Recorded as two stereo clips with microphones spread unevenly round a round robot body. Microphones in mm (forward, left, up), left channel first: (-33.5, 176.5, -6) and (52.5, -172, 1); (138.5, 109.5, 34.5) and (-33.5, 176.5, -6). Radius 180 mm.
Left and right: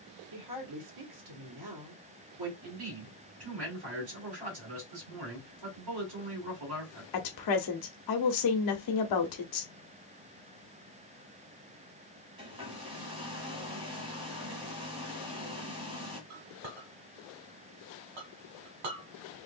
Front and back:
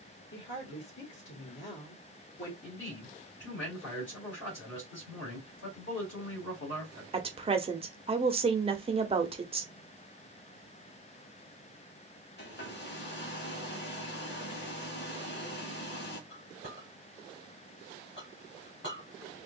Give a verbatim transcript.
He hardly speaks to me now. When indeed, two men fired several shots at us this morning, but the bullets only ruffled our feathers. At present, I will say nothing about it.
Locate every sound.
0.3 s a woman speaking: 50° right, 1.6 m
2.6 s a man speaking: 60° right, 2.5 m
7.1 s a woman speaking: 120° left, 1.2 m
12.4 s a hair dryer: straight ahead, 1.2 m
16.3 s a clink: 80° right, 1.9 m